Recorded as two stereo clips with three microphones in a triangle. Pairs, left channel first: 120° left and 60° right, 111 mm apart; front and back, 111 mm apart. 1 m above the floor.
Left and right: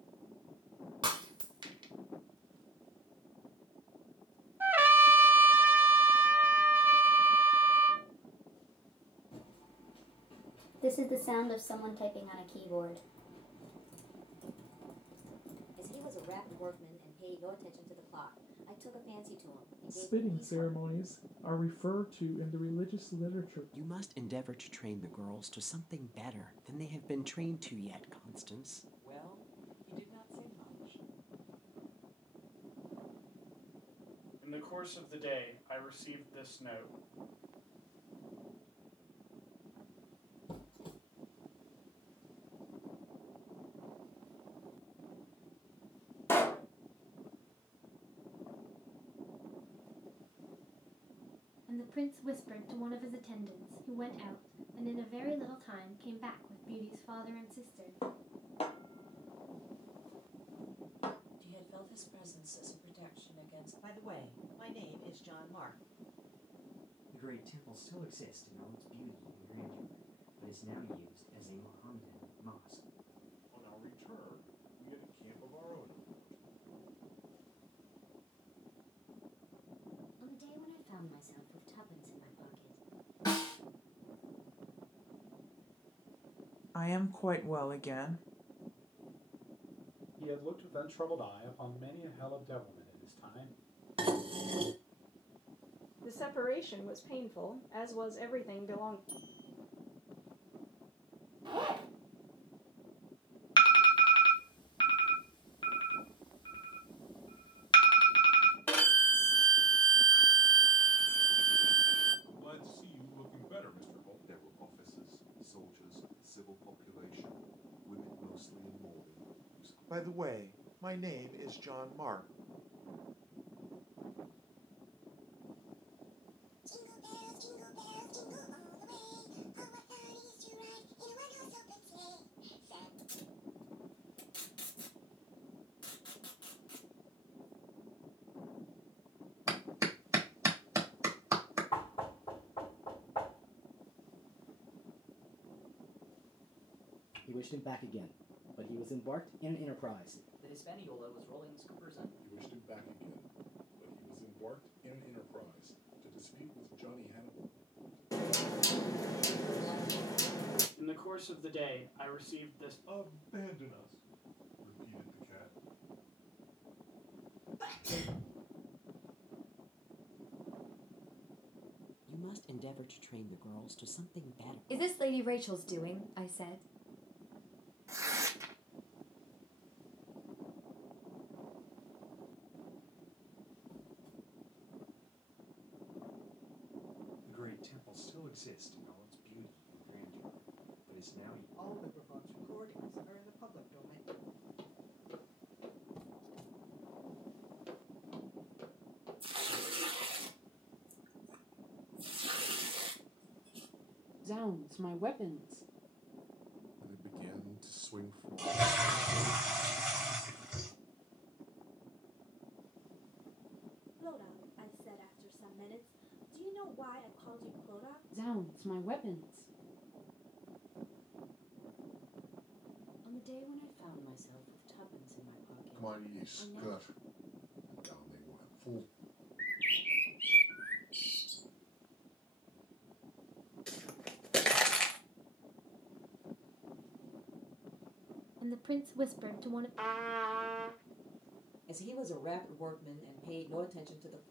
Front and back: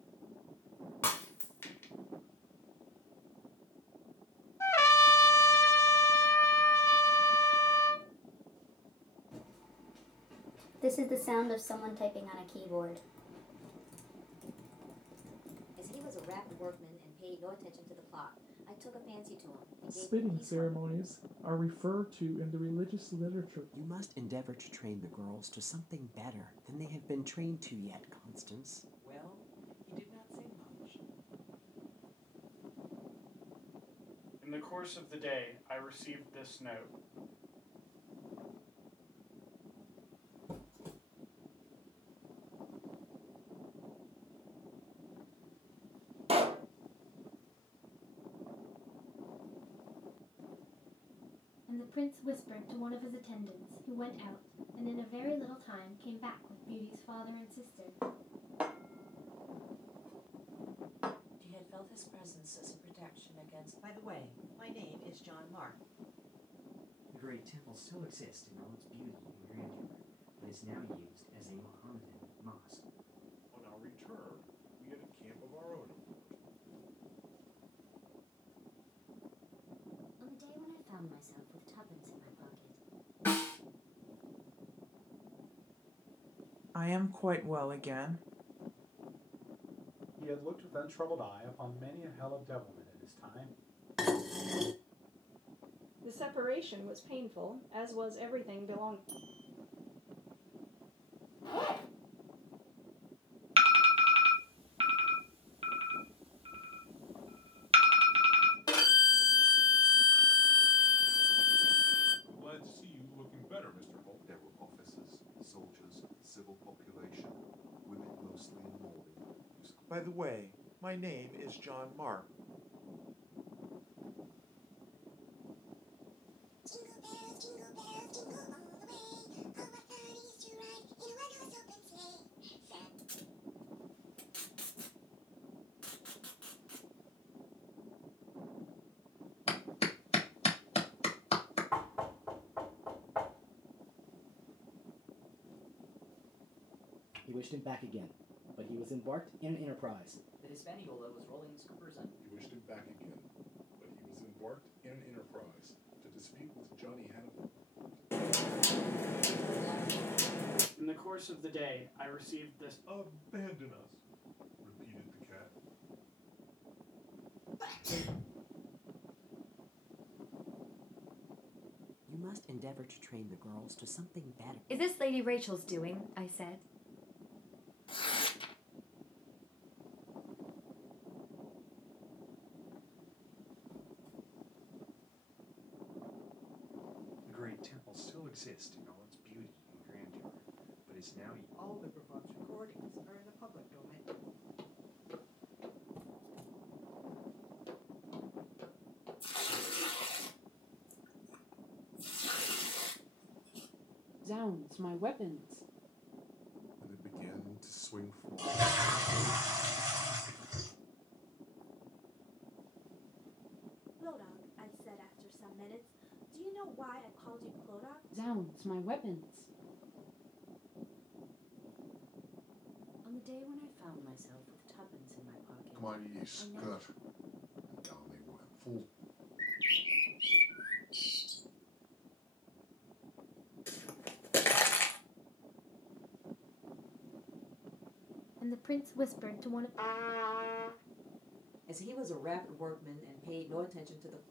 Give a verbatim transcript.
This is the sound of someone typing on a keyboard. As he was a rapid workman and paid no attention to the clock, I took a fancy to him. Spitting ceremonies are referred to in the religious literature. You must endeavor to train the girls to something better than they have been trained to yet, Constance. Well, he did not say much. In the course of the day, I received this note. And the prince whispered to one of his attendants, who went out, and in a very little time came back with Beauty's father and sister. She had felt his presence as a protection against... By the way, my name is John Mark. The Great Temple still exists in all its beauty and grandeur, but is now used as a Mohammedan mosque. On our return, we had a camp of our own. On the day when I found myself with tuppence in my pocket. I am quite well again. He had looked with untroubled eye upon many a hell of devilment in his time. The separation was painful, as was everything belonging. By the way, my name is John Mark. Jingle bells, jingle bells, jingle all the way. How much fun it is to ride in a one-horse open sleigh. Sam. He wished him back again. But he was embarked in an enterprise. The Hispaniola was rolling scoopers in. He wished him back again, but he was embarked in an enterprise to dispute with Johnny Hannibal. In the course of the day, I received this. Abandon us, repeated the cat. You must endeavor to train the girls to something better. Is this Lady Rachel's doing? I said. Temple still exists in all its beauty and grandeur, but is now... All the Provence recordings are in the public domain. Zounds, my weapons! And it began to swing forward. Clodagh, I said after some minutes. Do you know why I called you Clodagh? Zounds, my weapons. On the day when I found myself with tuppence in my pocket. Come on, you skirt. And down they went. Full. And the prince whispered to one of... As he was a rapid workman and paid no attention to the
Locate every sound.
1.0 s breaking glass: 55° right, 0.9 m
4.6 s a trumpet: 15° right, 0.6 m
9.3 s typing on a keyboard: 90° left, 1.3 m
15.8 s a woman speaking: 100° left, 2.5 m
19.9 s a woman speaking: 140° left, 0.6 m
23.7 s a woman speaking: 145° right, 0.6 m
29.0 s a woman speaking: 90° left, 3.5 m
34.4 s a man speaking: 80° left, 4 m
40.5 s a squeak: 120° left, 1.6 m
46.3 s a pop: 170° right, 0.7 m
51.7 s a woman speaking: 30° left, 1.7 m
58.0 s dishes clattering: 100° left, 0.9 m
61.4 s a woman speaking: 80° left, 4 m
63.8 s a man speaking: 110° left, 3 m
67.1 s a man speaking: 140° left, 1.5 m
73.5 s a man speaking: 85° left, 2.5 m
80.2 s a woman speaking: 130° left, 1.8 m
83.2 s a snare drum: 70° left, 3.5 m
86.7 s a woman speaking: 145° left, 0.6 m
90.2 s a man speaking: 110° left, 3 m
94.0 s dishes clattering: 95° right, 0.7 m
96.0 s a woman speaking: 170° left, 0.9 m
99.1 s a bell: 85° left, 3.5 m
101.5 s a zipper: 30° right, 0.9 m
103.6 s an alarm: 160° left, 1.0 m
108.7 s a violin: 50° left, 1.7 m
112.2 s a man speaking: 75° left, 2 m
114.3 s a man speaking: 105° left, 3 m
119.9 s a man speaking: 115° right, 0.7 m
126.7 s singing: 90° left, 3.5 m
133.0 s tape being pulled: 80° left, 2.5 m
139.5 s a clap: straight ahead, 1.5 m
141.7 s knocking: 95° left, 4 m
147.3 s a man speaking: 155° left, 0.8 m
150.4 s a man speaking: 70° left, 2.5 m
152.2 s a man speaking: 80° left, 3.5 m
158.1 s knocking: 65° left, 0.7 m
160.8 s a man speaking: 110° left, 4 m
162.9 s a man speaking: 85° left, 2.5 m
167.6 s a sneeze: 50° left, 1.9 m
172.1 s a woman speaking: 115° left, 0.6 m
174.7 s a woman speaking: 80° left, 1.0 m
177.9 s tearing paper: 5° right, 0.5 m
183.7 s a squeak: 70° left, 2 m
187.3 s a man speaking: 100° left, 1.9 m
191.6 s a woman speaking: 70° left, 2.5 m
194.1 s footsteps: 80° left, 2.5 m; by 195.8 s 95° left, 4 m
195.9 s a squeak: 175° right, 0.6 m
197.7 s footsteps: 20° left, 1.5 m; by 200.1 s 95° left, 2.5 m
199.2 s tearing paper: 30° right, 0.8 m
204.2 s a woman speaking: 135° right, 0.9 m
206.8 s a man speaking: 50° right, 0.8 m
208.4 s a toilet flushing: 140° right, 1.3 m
214.0 s a woman speaking: 80° left, 2.5 m
218.1 s a woman speaking: 65° left, 0.8 m
223.0 s a woman speaking: 110° left, 1.4 m
225.8 s a man speaking: 90° left, 2.0 m
227.8 s a clink: 50° left, 1.0 m
229.4 s a bird: 50° left, 0.7 m
233.7 s a pop: 45° left, 0.8 m
238.4 s a woman speaking: 45° right, 0.5 m
239.8 s a trumpet: 30° left, 0.8 m
241.7 s a woman speaking: 120° left, 2.5 m